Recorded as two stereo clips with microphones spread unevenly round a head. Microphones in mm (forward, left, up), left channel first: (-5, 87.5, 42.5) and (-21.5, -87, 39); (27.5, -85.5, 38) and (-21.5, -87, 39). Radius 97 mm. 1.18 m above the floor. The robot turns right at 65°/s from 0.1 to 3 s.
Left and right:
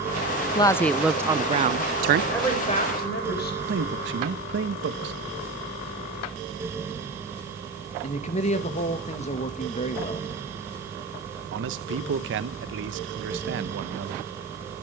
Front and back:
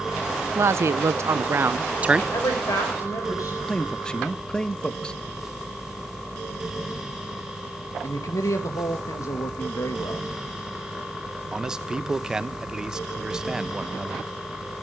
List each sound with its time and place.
0.6 s a woman speaking: 145° left, 0.6 m; by 2.2 s 105° right, 0.6 m
2.3 s a woman speaking: straight ahead, 4.5 m; by 3.6 s 45° left, 4.5 m
3.7 s a man speaking: 75° right, 1.2 m
8.0 s a man speaking: 30° left, 1.8 m
11.5 s a man speaking: 100° right, 1.1 m